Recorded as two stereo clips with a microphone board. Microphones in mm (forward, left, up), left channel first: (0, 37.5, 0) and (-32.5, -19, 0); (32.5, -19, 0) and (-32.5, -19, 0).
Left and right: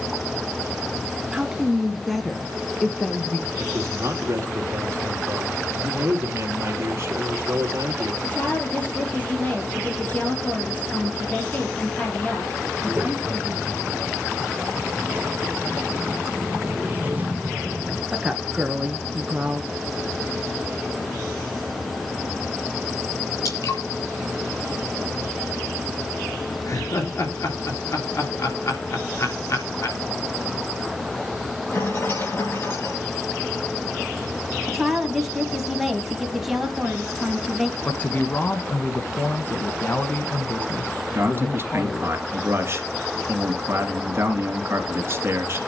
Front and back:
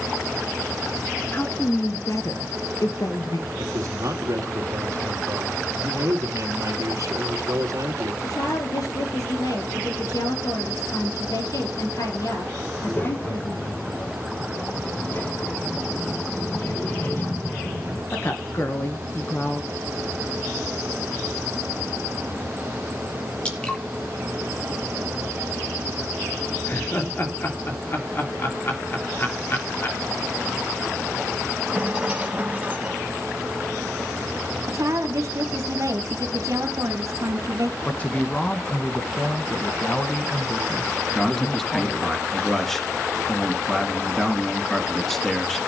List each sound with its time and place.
1.3 s a woman speaking: 45° right, 1.8 m; by 3.5 s 5° right, 3 m
3.6 s a man speaking: 160° right, 3.5 m
8.2 s a woman speaking: straight ahead, 4.5 m
12.8 s a child speaking: 55° right, 3 m
18.1 s a woman speaking: 45° right, 2 m
23.4 s dripping: 70° left, 3.5 m
26.7 s laughter: 45° left, 3.5 m
31.7 s a rattle: 110° left, 4.5 m
34.7 s a woman speaking: 155° left, 3.5 m
37.9 s a man speaking: 45° left, 1.6 m
41.1 s a man speaking: 85° right, 2.5 m